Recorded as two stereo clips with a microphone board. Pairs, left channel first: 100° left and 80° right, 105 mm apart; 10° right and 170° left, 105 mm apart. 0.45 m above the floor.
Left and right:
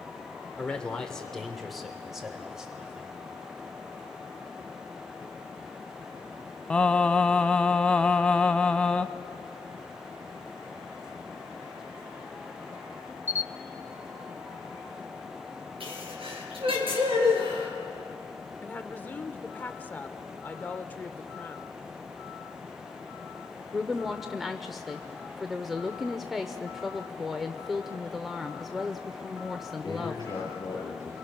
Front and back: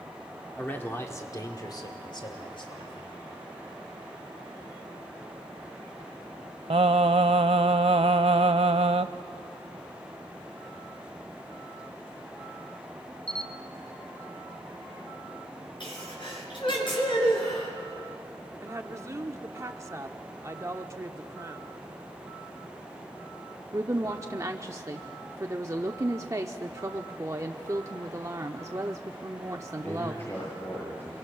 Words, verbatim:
A red light is a danger signal, said Alex. Ah. Idolatry of the crown. Reuben watched him anxiously, for there was a look in his face that troubled the boy and filled him with alarm, as well as with remorse and love.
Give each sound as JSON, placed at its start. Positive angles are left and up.
{"t": 0.6, "sound": "a man speaking", "azimuth_deg": 40, "distance_m": 1.4}
{"t": 6.7, "sound": "singing", "azimuth_deg": 180, "distance_m": 0.6}
{"t": 13.3, "sound": "a camera shutter", "azimuth_deg": -10, "distance_m": 0.5}
{"t": 15.8, "sound": "a sneeze", "azimuth_deg": -50, "distance_m": 6.5}
{"t": 18.6, "sound": "a woman speaking", "azimuth_deg": 150, "distance_m": 0.9}
{"t": 23.7, "sound": "a woman speaking", "azimuth_deg": -165, "distance_m": 0.8}
{"t": 29.8, "sound": "a man speaking", "azimuth_deg": 55, "distance_m": 7.5}